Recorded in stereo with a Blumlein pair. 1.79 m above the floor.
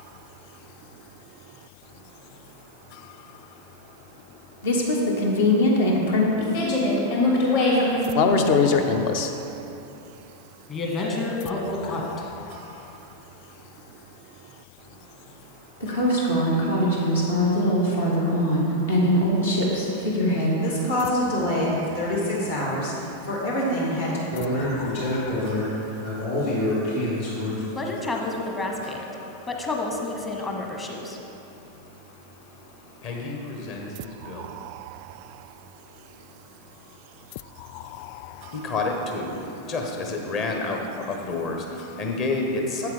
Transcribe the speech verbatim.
This was the convenient and permanent. He fidgeted and looked away from his... Flower stories are endless. The Adventure of the Comet. The Coast Guard cottages are a little farther on, and an old ship's figurehead. This caused a delay of thirty-six hours, for everything had to... Governor, Lieutenant Governor, and all the Europeans were... Pleasure travels with a brass band, but trouble sneaks in on rubber shoes. Peggy presents his bill. He caught it too, just as it ran out of doors, and gave it such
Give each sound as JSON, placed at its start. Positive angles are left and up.
{"t": 4.6, "sound": "a woman speaking", "azimuth_deg": 60, "distance_m": 1.2}
{"t": 6.4, "sound": "a woman speaking", "azimuth_deg": 55, "distance_m": 2.5}
{"t": 8.2, "sound": "a man speaking", "azimuth_deg": 45, "distance_m": 0.7}
{"t": 10.7, "sound": "a man speaking", "azimuth_deg": 30, "distance_m": 1.6}
{"t": 15.8, "sound": "a woman speaking", "azimuth_deg": 70, "distance_m": 1.8}
{"t": 20.6, "sound": "a woman speaking", "azimuth_deg": 65, "distance_m": 2.5}
{"t": 24.3, "sound": "a man speaking", "azimuth_deg": 65, "distance_m": 2.5}
{"t": 27.8, "sound": "a woman speaking", "azimuth_deg": 20, "distance_m": 1.0}
{"t": 33.0, "sound": "a man speaking", "azimuth_deg": 45, "distance_m": 1.4}
{"t": 38.5, "sound": "a man speaking", "azimuth_deg": 40, "distance_m": 1.1}